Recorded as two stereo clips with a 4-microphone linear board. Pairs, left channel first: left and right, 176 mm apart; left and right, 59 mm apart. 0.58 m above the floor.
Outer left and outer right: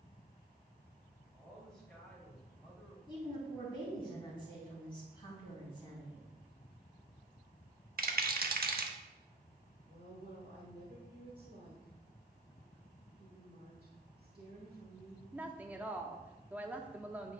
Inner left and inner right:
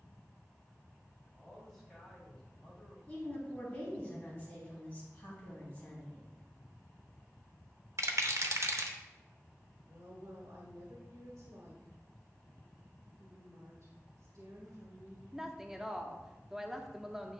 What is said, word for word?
Even the poor babies are not safe from this popular insanity. Well, well, I'll never hear its like. Poor Marge, staring from me. Nothing at all, though I left them alone the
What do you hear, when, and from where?
1.3 s a man speaking: 5° left (ahead or behind), 3.5 m
3.1 s a woman speaking: 25° left (ahead or behind), 3.5 m
8.0 s a rattle: 60° right (ahead or behind), 0.8 m
9.9 s a woman speaking: 65° right (ahead or behind), 1.4 m
15.3 s a woman speaking: 10° right (ahead or behind), 0.9 m